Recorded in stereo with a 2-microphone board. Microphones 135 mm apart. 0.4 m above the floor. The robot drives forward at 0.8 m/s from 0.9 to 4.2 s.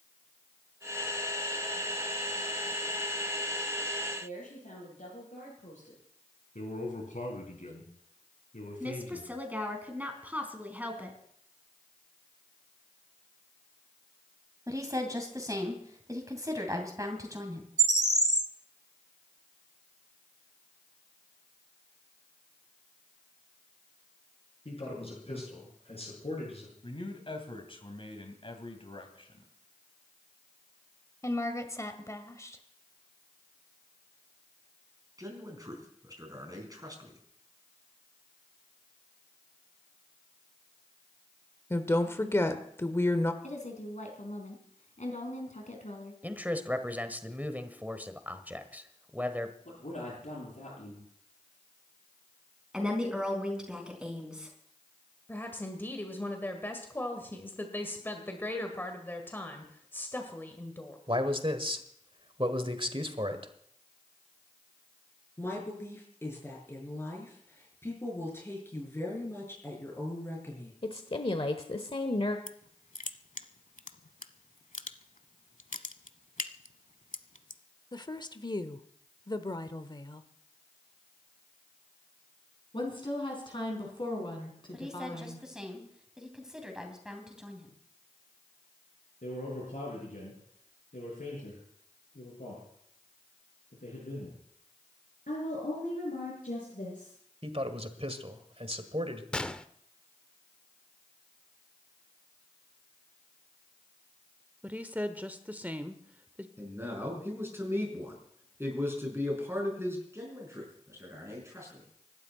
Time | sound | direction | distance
4.2 | a woman speaking | 70° left (ahead or behind) | 9 m
6.5 | a man speaking | 70° left (ahead or behind) | 4 m
8.8 | a woman speaking | 10° right (ahead or behind) | 3 m
14.7 | a woman speaking | 25° right (ahead or behind) | 2.5 m
17.8 | a bird | 30° right (ahead or behind) | 1.1 m
24.6 | a man speaking | 50° left (ahead or behind) | 7 m
26.8 | a man speaking | 40° left (ahead or behind) | 2.5 m
31.2 | a woman speaking | 20° left (ahead or behind) | 1.7 m
35.2 | a man speaking | 25° right (ahead or behind) | 4 m
41.7 | a woman speaking | 20° left (ahead or behind) | 1.2 m
43.4 | a woman speaking | 60° left (ahead or behind) | 3.5 m
46.2 | a man speaking | 15° right (ahead or behind) | 1.4 m
49.6 | a man speaking | 70° left (ahead or behind) | 8.5 m
52.7 | a woman speaking | 5° right (ahead or behind) | 4.5 m
55.3 | a woman speaking | 15° left (ahead or behind) | 1.9 m
61.1 | a man speaking | 40° right (ahead or behind) | 1.5 m
65.4 | a woman speaking | 20° left (ahead or behind) | 6 m
70.8 | a woman speaking | 45° left (ahead or behind) | 1.1 m
72.5 | crushing | 75° left (ahead or behind) | 0.8 m
77.9 | a woman speaking | 35° left (ahead or behind) | 0.9 m
82.7 | a woman speaking | 40° left (ahead or behind) | 4.5 m
84.7 | a woman speaking | 5° right (ahead or behind) | 3 m
89.2 | a man speaking | 80° left | 7 m
95.3 | a woman speaking | 75° left (ahead or behind) | 7 m
97.4 | a man speaking | 50° right (ahead or behind) | 1.7 m
99.3 | a gunshot | 5° left (ahead or behind) | 0.7 m
104.6 | a woman speaking | 10° right (ahead or behind) | 0.8 m
106.6 | a man speaking | 20° right (ahead or behind) | 5 m
110.1 | a man speaking | 20° right (ahead or behind) | 5 m